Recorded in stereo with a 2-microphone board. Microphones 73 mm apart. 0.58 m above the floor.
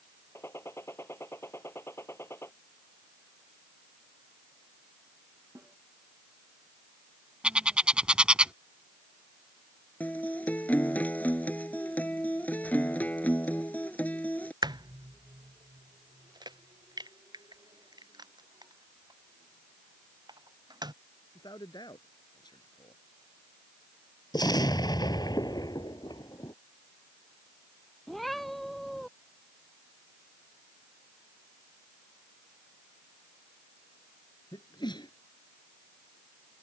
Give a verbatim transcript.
Without a doubt, answered Cole.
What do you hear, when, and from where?
0.3 s a gunshot: 35° left (ahead or behind)
5.5 s a snare drum: 40° right (ahead or behind)
7.4 s a bird: 15° right (ahead or behind)
10.0 s a guitar: 20° left (ahead or behind)
14.6 s a crack: 70° right (ahead or behind)
21.4 s a man speaking: 75° left (ahead or behind)
24.3 s an explosion: 65° left (ahead or behind)
28.1 s a cat meowing: 5° left (ahead or behind)
34.5 s a sneeze: 85° left